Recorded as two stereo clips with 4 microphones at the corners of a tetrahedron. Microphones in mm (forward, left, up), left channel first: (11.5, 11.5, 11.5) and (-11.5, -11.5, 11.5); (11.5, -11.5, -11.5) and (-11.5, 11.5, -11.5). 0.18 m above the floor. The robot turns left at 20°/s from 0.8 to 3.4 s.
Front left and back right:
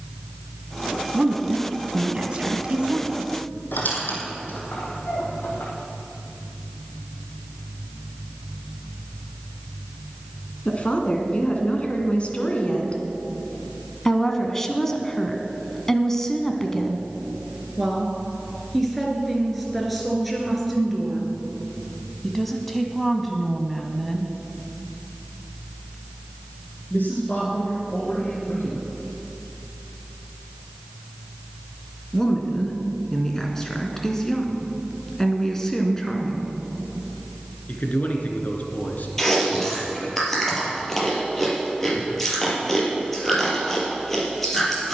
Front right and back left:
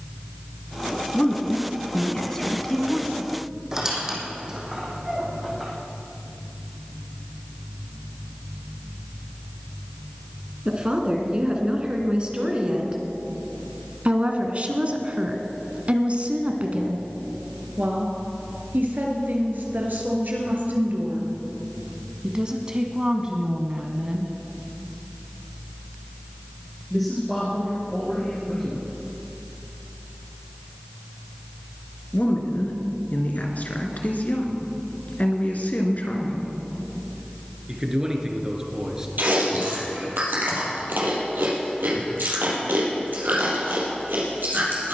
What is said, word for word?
But Father, you have not heard my story yet. However, she wasn't hurt, and was soon up again. Well, he said things that a soldier must endure. It doesn't take long to know a man, then. Missus Bother already agreed. Woman, in the abstract, is young, and we assume charming. You could do anything with those boys.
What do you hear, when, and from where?
1.1 s a woman speaking: 95° right, 1.4 m; by 3.3 s 135° right, 1.4 m
3.7 s a squeak: 60° left, 3.5 m
10.7 s a woman speaking: 85° left, 2.5 m
14.1 s a woman speaking: 115° left, 1.5 m
17.8 s a woman speaking: 135° left, 3.5 m
22.2 s a woman speaking: 120° left, 1.0 m
26.9 s a man speaking: 35° left, 3.5 m
32.1 s a woman speaking: 30° right, 2.5 m
37.7 s a man speaking: 65° left, 2 m
39.2 s chewing: 125° left, 4 m